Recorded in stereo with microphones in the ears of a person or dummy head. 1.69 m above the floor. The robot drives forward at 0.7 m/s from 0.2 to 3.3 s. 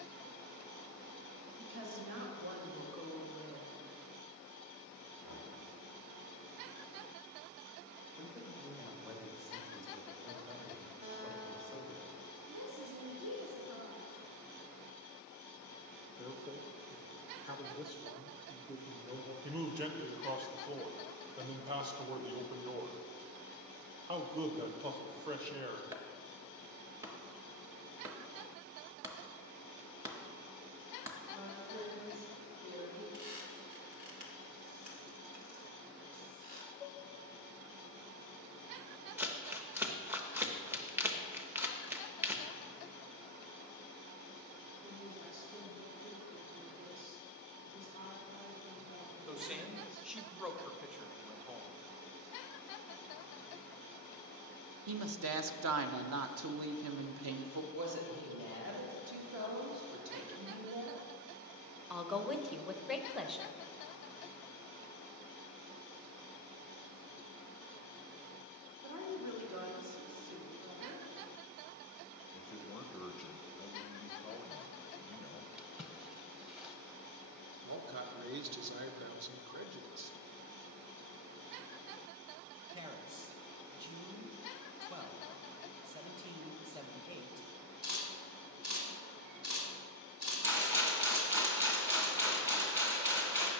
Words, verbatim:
Because not one will go away. Look at look at whether the sentence with the right letter is correct or silly. This is indeed a surprise. Therefore, having this one, he gives me no more. He moved gently across the floor, and then passed toward the open door. How good that puff of fresh air! Our curtains very. Windows are still frequent with this. These archives before. So Sam, she broke her pitcher and went home. He must ask Dinah not to leave him in painful. Wasn't he mad at the two fellows for taking him there? I'll go with you with great pleasure. But are you really going so soon, brother? If it weren't urgent, I wouldn't be calling you, you know. Walcott raised his eyebrows incredulous. Paris, June twelfth, seventeen seventy-eight.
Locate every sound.
1.6 s a woman speaking: 70° right (ahead or behind), 1.7 m; by 3.8 s 65° right (ahead or behind), 1.7 m
5.2 s knocking: 65° right (ahead or behind), 3 m
8.2 s a man speaking: 5° right (ahead or behind), 1.3 m
11.0 s a guitar: 50° right (ahead or behind), 1.7 m
12.5 s a woman speaking: 80° right, 1.0 m
16.2 s a man speaking: 10° right (ahead or behind), 0.6 m
19.4 s a man speaking: 25° right (ahead or behind), 0.8 m
25.9 s chopping: 20° right (ahead or behind), 0.9 m
31.3 s a woman speaking: 35° right (ahead or behind), 2.5 m
33.1 s a squeak: 50° right (ahead or behind), 1.3 m
36.8 s dishes clattering: centre (ahead or behind), 1.0 m
39.2 s crumpling: centre (ahead or behind), 0.7 m
44.8 s a woman speaking: 65° right (ahead or behind), 3 m
49.3 s a man speaking: centre (ahead or behind), 0.8 m
54.9 s a woman speaking: 65° right (ahead or behind), 0.6 m
57.7 s a woman speaking: 75° right (ahead or behind), 2 m
61.9 s a woman speaking: 5° left (ahead or behind), 0.6 m
68.8 s a woman speaking: 75° right (ahead or behind), 1.8 m
72.3 s a man speaking: 10° left (ahead or behind), 0.6 m
75.6 s a splash: 10° right (ahead or behind), 0.7 m
77.6 s a man speaking: 60° right (ahead or behind), 0.8 m
82.7 s a man speaking: 30° right (ahead or behind), 1.0 m
87.8 s a camera shutter: 40° right (ahead or behind), 1.8 m
90.4 s a rattle: 20° right (ahead or behind), 2.0 m